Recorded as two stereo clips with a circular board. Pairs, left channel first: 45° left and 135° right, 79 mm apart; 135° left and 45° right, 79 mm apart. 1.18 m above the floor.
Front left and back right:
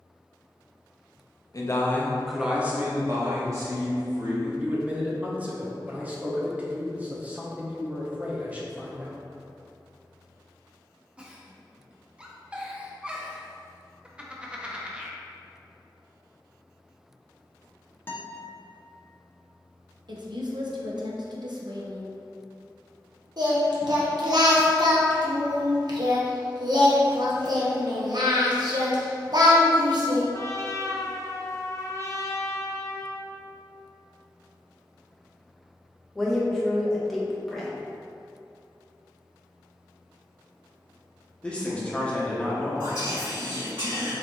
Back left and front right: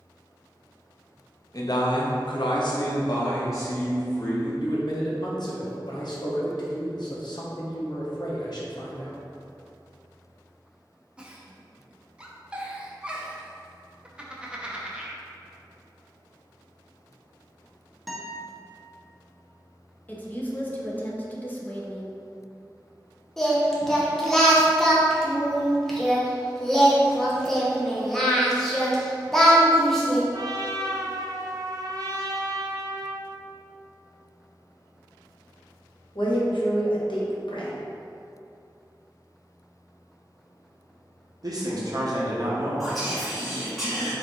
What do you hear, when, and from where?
1.5 s a man speaking: 90° left, 0.7 m; by 4.5 s 170° right, 1.8 m
4.6 s a man speaking: 155° left, 0.9 m
11.2 s a giggle: 90° right, 0.5 m
18.1 s a guitar: 45° left, 0.6 m
20.1 s a woman speaking: 160° right, 0.7 m
23.4 s singing: 140° right, 0.7 m
30.3 s a trumpet: 5° right, 0.5 m
36.1 s a woman speaking: 130° left, 1.0 m
41.4 s a man speaking: 25° right, 0.9 m
42.8 s whispering: 135° right, 1.7 m